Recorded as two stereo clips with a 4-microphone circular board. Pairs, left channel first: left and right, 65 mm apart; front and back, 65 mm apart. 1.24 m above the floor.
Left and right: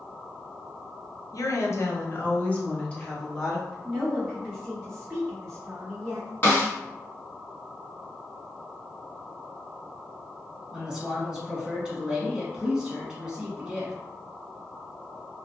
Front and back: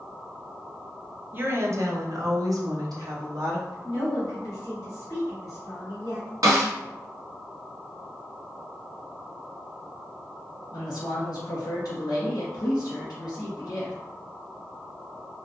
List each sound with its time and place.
1.3 s a woman speaking: 120° left, 0.7 m; by 3.7 s 170° left, 1.6 m
3.8 s a woman speaking: 40° right, 2.0 m
6.4 s a snare drum: 145° left, 1.5 m
10.7 s a man speaking: 15° right, 1.7 m